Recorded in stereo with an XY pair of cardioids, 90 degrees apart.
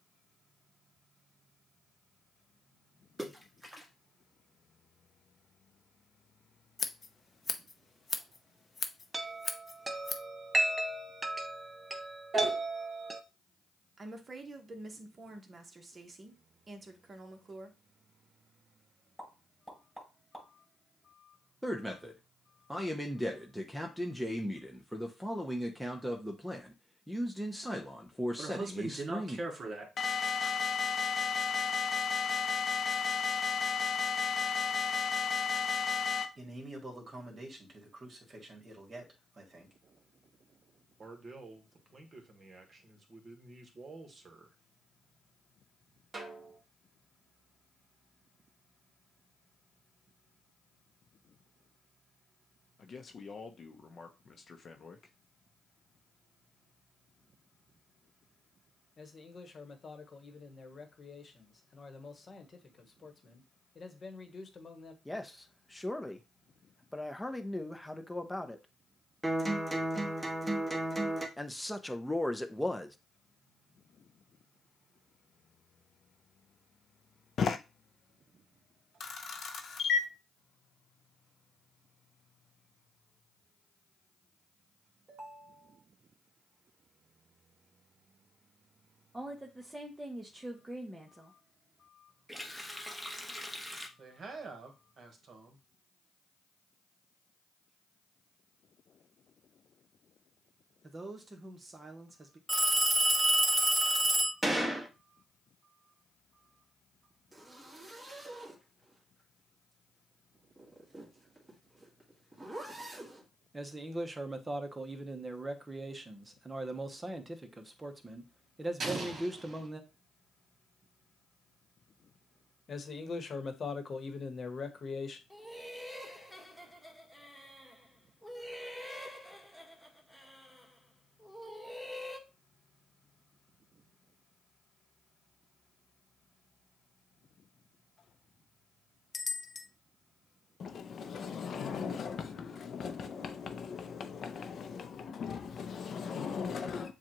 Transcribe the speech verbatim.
I'm afraid you have been misinformed, Master Stacy, answered Colonel McClure. Third method. I am indebted to Captain J. Meaden for the following account of the plan used in Cylon for but setting a spring... did not care for that. An amiable accommodation to the crucifixion it'll get, I think. Bardell, the plaintiff in the action, is within these walls, sir. I guess we all do, remarked Mister Fenwick. As the English are methodical even in their recreations, and are the most scientific of sportsmen, it has been reduced among them... Yes, surely, but I hardly knew how to go about it. And such a roar as it was. Only that the same thing is true of Greenmantle. They have? Asked Tom. To those to whom silence has been... As the English are methodical even in their recreations, and are the most scientific of sportsmen, it has been reduced among them. As the English are methodical even in their recreation...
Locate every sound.
3.2 s a splash: 15° right, 1.6 m
6.8 s scissors: 25° left, 0.7 m
9.1 s a chime: 30° right, 0.7 m
12.3 s a drawer: 50° right, 1.7 m
14.0 s a woman speaking: 40° right, 1.2 m
19.2 s a pop: 5° right, 2.5 m
21.6 s a man speaking: 10° right, 0.8 m
28.4 s a man speaking: 55° right, 2 m
30.0 s an alarm: 45° left, 0.7 m
36.4 s a man speaking: 45° right, 2 m
41.0 s a man speaking: 40° right, 1.5 m
46.1 s a snare drum: 35° right, 1.4 m
52.8 s a man speaking: 40° left, 0.7 m
59.0 s a man speaking: 40° left, 1.2 m
65.0 s a man speaking: 5° left, 0.8 m
69.2 s a guitar: 15° right, 1.4 m
71.4 s a man speaking: straight ahead, 0.7 m
77.4 s a door slam: 50° left, 0.6 m
79.0 s a camera shutter: 55° left, 1.0 m
85.1 s a ringtone: 45° right, 2.5 m
89.1 s a woman speaking: 15° right, 0.9 m
92.3 s a running tap: 5° right, 1.0 m
94.0 s a man speaking: 55° right, 1.4 m
100.8 s a man speaking: 40° right, 1.3 m
102.5 s a phone ringing: 20° right, 1.8 m
104.4 s a gunshot: 20° right, 1.6 m
107.3 s a zipper: 20° right, 1.8 m
113.5 s a man speaking: 25° right, 0.9 m
118.8 s an explosion: 60° right, 1.5 m
122.7 s a man speaking: 40° left, 1.2 m
125.3 s laughter: straight ahead, 1.5 m
139.1 s a bell: 35° left, 0.6 m
140.6 s a sliding door: 55° left, 0.6 m